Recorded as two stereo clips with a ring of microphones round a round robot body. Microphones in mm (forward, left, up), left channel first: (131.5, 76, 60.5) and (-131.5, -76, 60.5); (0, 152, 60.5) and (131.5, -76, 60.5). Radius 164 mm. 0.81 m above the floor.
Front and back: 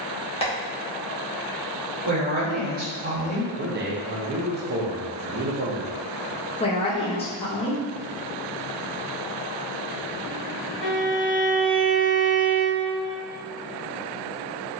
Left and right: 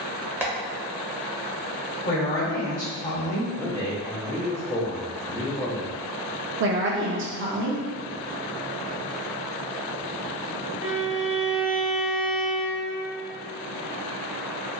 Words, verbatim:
Where are the ants, Polly? They are waiting for you for me. Where are the ants, Polly?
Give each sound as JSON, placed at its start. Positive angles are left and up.
{"t": 0.4, "sound": "tapping", "azimuth_deg": 5, "distance_m": 1.0}
{"t": 2.0, "sound": "a woman speaking", "azimuth_deg": -170, "distance_m": 1.3}
{"t": 3.6, "sound": "a man speaking", "azimuth_deg": -170, "distance_m": 0.6}
{"t": 6.6, "sound": "a woman speaking", "azimuth_deg": -35, "distance_m": 0.6}
{"t": 10.8, "sound": "a violin", "azimuth_deg": -95, "distance_m": 1.5}